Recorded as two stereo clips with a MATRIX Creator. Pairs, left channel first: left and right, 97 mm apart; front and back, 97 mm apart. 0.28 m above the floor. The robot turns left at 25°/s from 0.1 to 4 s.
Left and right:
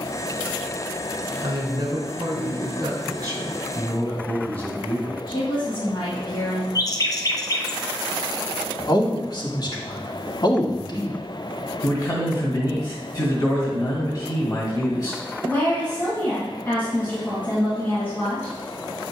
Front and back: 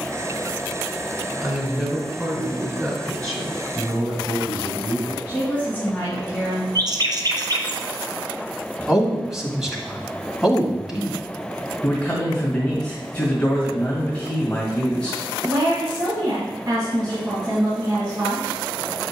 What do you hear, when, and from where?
1.4 s a woman speaking: 90° right, 2.5 m; by 3.6 s 145° right, 2.5 m
3.8 s a man speaking: 140° right, 2.5 m; by 5.2 s 145° right, 2.5 m
5.3 s a woman speaking: 110° left, 2 m
6.8 s a bird: 135° left, 1.2 m
8.9 s a man speaking: 95° left, 1.6 m
11.8 s a man speaking: 70° left, 2.0 m
15.4 s a woman speaking: 150° left, 2.5 m